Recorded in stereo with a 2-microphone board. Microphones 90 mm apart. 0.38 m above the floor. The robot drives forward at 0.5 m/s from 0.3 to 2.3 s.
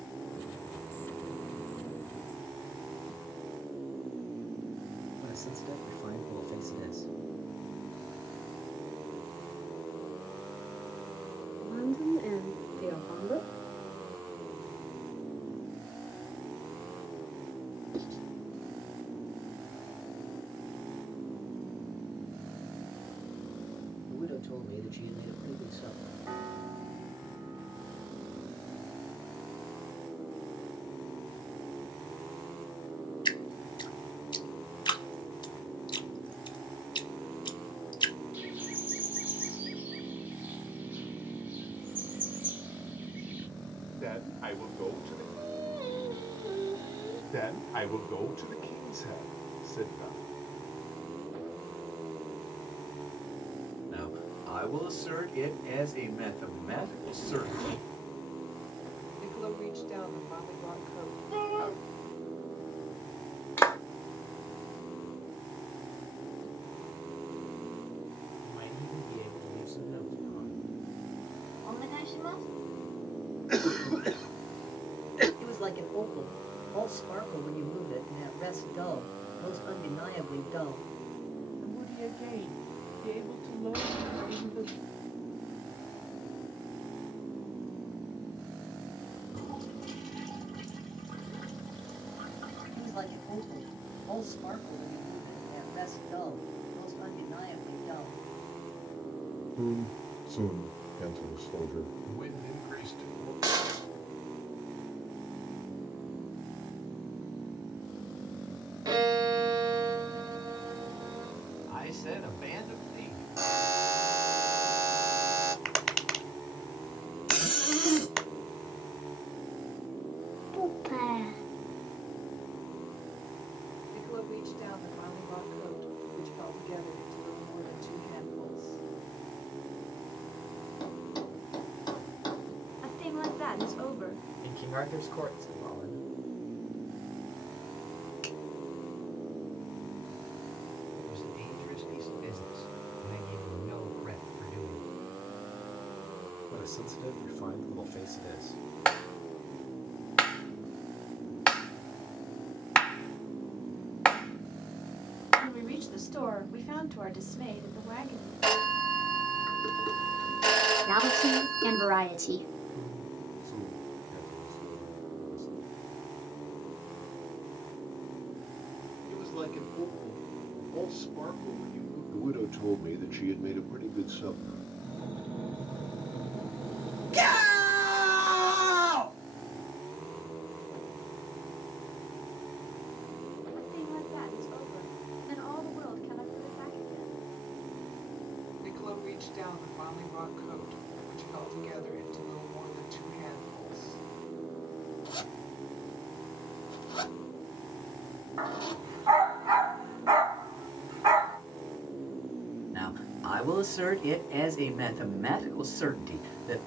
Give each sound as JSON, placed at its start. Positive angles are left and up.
{"t": 5.2, "sound": "a man speaking", "side_deg": -30, "distance_m": 1.6}
{"t": 11.6, "sound": "a woman speaking", "side_deg": 15, "distance_m": 1.1}
{"t": 17.9, "sound": "writing", "side_deg": -35, "distance_m": 0.7}
{"t": 24.1, "sound": "a man speaking", "side_deg": 35, "distance_m": 2.0}
{"t": 26.3, "sound": "a piano", "side_deg": -10, "distance_m": 1.2}
{"t": 33.2, "sound": "dripping", "side_deg": 60, "distance_m": 0.6}
{"t": 38.3, "sound": "a bird", "side_deg": -15, "distance_m": 0.6}
{"t": 44.0, "sound": "a man speaking", "side_deg": -10, "distance_m": 1.0}
{"t": 45.4, "sound": "singing", "side_deg": -35, "distance_m": 0.9}
{"t": 47.3, "sound": "a man speaking", "side_deg": 35, "distance_m": 0.9}
{"t": 53.9, "sound": "a man speaking", "side_deg": -10, "distance_m": 1.8}
{"t": 57.0, "sound": "a zipper", "side_deg": 10, "distance_m": 2.0}
{"t": 59.2, "sound": "a woman speaking", "side_deg": 5, "distance_m": 1.1}
{"t": 61.3, "sound": "a shout", "side_deg": 10, "distance_m": 2.5}
{"t": 63.6, "sound": "a clap", "side_deg": 25, "distance_m": 0.6}
{"t": 68.4, "sound": "a man speaking", "side_deg": 30, "distance_m": 1.1}
{"t": 71.6, "sound": "a woman speaking", "side_deg": -15, "distance_m": 1.7}
{"t": 73.5, "sound": "a cough", "side_deg": 5, "distance_m": 1.1}
{"t": 75.4, "sound": "a man speaking", "side_deg": 25, "distance_m": 0.8}
{"t": 81.6, "sound": "a woman speaking", "side_deg": -20, "distance_m": 1.2}
{"t": 83.7, "sound": "a gunshot", "side_deg": -20, "distance_m": 1.3}
{"t": 89.3, "sound": "a toilet flushing", "side_deg": 5, "distance_m": 2.5}
{"t": 92.7, "sound": "a man speaking", "side_deg": 30, "distance_m": 2.5}
{"t": 99.6, "sound": "a man speaking", "side_deg": 0, "distance_m": 0.8}
{"t": 102.1, "sound": "a man speaking", "side_deg": 0, "distance_m": 3.0}
{"t": 103.4, "sound": "a gunshot", "side_deg": -40, "distance_m": 0.9}
{"t": 108.8, "sound": "a violin", "side_deg": -45, "distance_m": 0.6}
{"t": 111.7, "sound": "a man speaking", "side_deg": 0, "distance_m": 3.0}
{"t": 113.4, "sound": "a buzzer", "side_deg": -30, "distance_m": 0.5}
{"t": 115.7, "sound": "tapping", "side_deg": 5, "distance_m": 0.6}
{"t": 117.3, "sound": "a zipper", "side_deg": 5, "distance_m": 2.5}
{"t": 120.5, "sound": "a child speaking", "side_deg": 0, "distance_m": 0.5}
{"t": 123.9, "sound": "a woman speaking", "side_deg": 35, "distance_m": 1.1}
{"t": 130.8, "sound": "a thud", "side_deg": 55, "distance_m": 1.0}
{"t": 132.8, "sound": "a woman speaking", "side_deg": 5, "distance_m": 1.2}
{"t": 134.4, "sound": "a man speaking", "side_deg": 25, "distance_m": 1.4}
{"t": 138.2, "sound": "a finger snap", "side_deg": -20, "distance_m": 1.1}
{"t": 141.1, "sound": "a man speaking", "side_deg": 5, "distance_m": 3.0}
{"t": 146.5, "sound": "a man speaking", "side_deg": 30, "distance_m": 1.5}
{"t": 148.8, "sound": "a clap", "side_deg": 10, "distance_m": 0.7}
{"t": 155.4, "sound": "a woman speaking", "side_deg": 5, "distance_m": 2.0}
{"t": 158.4, "sound": "a phone ringing", "side_deg": 10, "distance_m": 1.3}
{"t": 160.9, "sound": "a woman speaking", "side_deg": -40, "distance_m": 0.9}
{"t": 162.8, "sound": "a man speaking", "side_deg": -35, "distance_m": 1.1}
{"t": 169.1, "sound": "a man speaking", "side_deg": 10, "distance_m": 2.5}
{"t": 172.1, "sound": "a man speaking", "side_deg": -30, "distance_m": 1.0}
{"t": 174.8, "sound": "breathing", "side_deg": -20, "distance_m": 1.2}
{"t": 177.1, "sound": "a scream", "side_deg": -25, "distance_m": 1.3}
{"t": 183.6, "sound": "a woman speaking", "side_deg": 25, "distance_m": 0.9}
{"t": 188.6, "sound": "a woman speaking", "side_deg": 5, "distance_m": 2.5}
{"t": 195.1, "sound": "a zipper", "side_deg": 65, "distance_m": 0.5}
{"t": 198.4, "sound": "a dog barking", "side_deg": -50, "distance_m": 1.0}
{"t": 202.7, "sound": "a man speaking", "side_deg": -25, "distance_m": 1.2}